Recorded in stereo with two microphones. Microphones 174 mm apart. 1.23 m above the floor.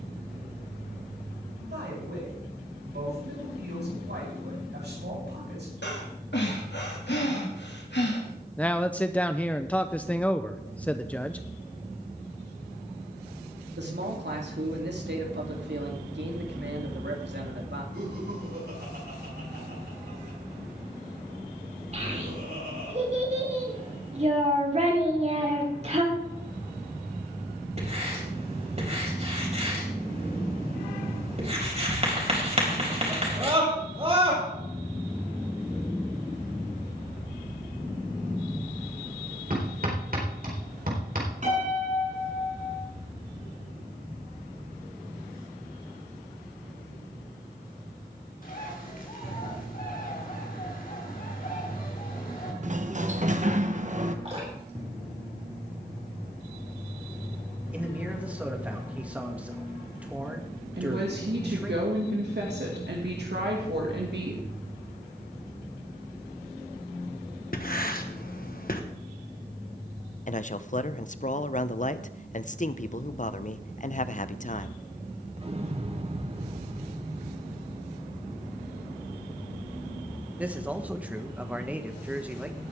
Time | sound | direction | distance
1.6 | a man speaking | 80° right | 9 m
5.8 | breathing | 80° left | 2 m
8.6 | a man speaking | 5° left (ahead or behind) | 0.6 m
13.8 | a man speaking | 80° right | 3 m
17.9 | laughter | 70° right (ahead or behind) | 8 m
21.9 | a child speaking | 40° right (ahead or behind) | 3.5 m
27.8 | writing | 35° right (ahead or behind) | 4 m
33.1 | a scream | 35° right (ahead or behind) | 4.5 m
39.5 | hammering | 55° right (ahead or behind) | 4 m
41.4 | a piano | 45° right (ahead or behind) | 9 m
48.4 | a bird | 55° left (ahead or behind) | 2.5 m
52.6 | a sliding door | 45° right (ahead or behind) | 0.9 m
54.2 | dripping | 40° right (ahead or behind) | 4 m
57.7 | a man speaking | 10° right (ahead or behind) | 2.0 m
60.8 | a woman speaking | 75° right (ahead or behind) | 2 m
67.5 | writing | 55° left (ahead or behind) | 1.2 m
70.3 | a man speaking | 45° left (ahead or behind) | 0.6 m
75.4 | an explosion | 35° right (ahead or behind) | 0.9 m
80.4 | a man speaking | 10° right (ahead or behind) | 1.2 m